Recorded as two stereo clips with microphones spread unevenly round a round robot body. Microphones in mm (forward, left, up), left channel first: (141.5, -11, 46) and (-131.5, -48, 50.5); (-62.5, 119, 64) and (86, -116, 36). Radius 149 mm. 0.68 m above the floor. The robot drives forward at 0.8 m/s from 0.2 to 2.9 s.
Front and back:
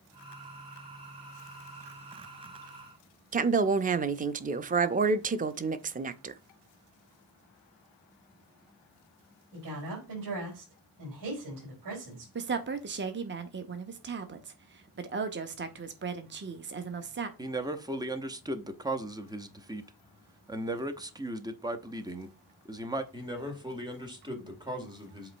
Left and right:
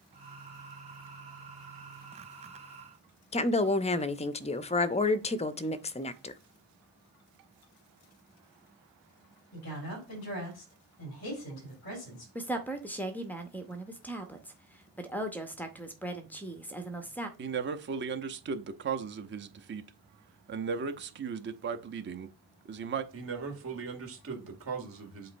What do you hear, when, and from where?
3.3 s a woman speaking: 175° left, 0.5 m
9.5 s a woman speaking: 175° left, 4 m
12.3 s a woman speaking: 150° right, 0.8 m
17.4 s a man speaking: 95° right, 0.8 m
23.1 s a man speaking: 100° right, 2.0 m